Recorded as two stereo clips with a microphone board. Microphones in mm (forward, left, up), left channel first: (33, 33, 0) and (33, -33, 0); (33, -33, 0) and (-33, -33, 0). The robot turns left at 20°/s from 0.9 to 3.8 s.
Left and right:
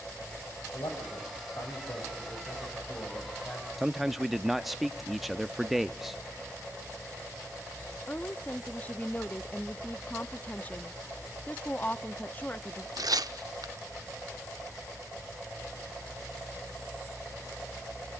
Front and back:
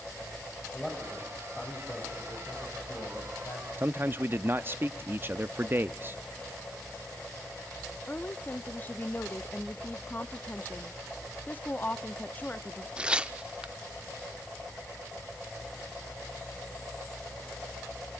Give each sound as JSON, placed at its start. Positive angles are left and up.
{"t": 0.7, "sound": "a man speaking", "azimuth_deg": 85, "distance_m": 4.5}
{"t": 3.8, "sound": "a man speaking", "azimuth_deg": -175, "distance_m": 0.6}
{"t": 8.1, "sound": "a woman speaking", "azimuth_deg": 40, "distance_m": 0.6}
{"t": 13.0, "sound": "tearing paper", "azimuth_deg": -105, "distance_m": 0.6}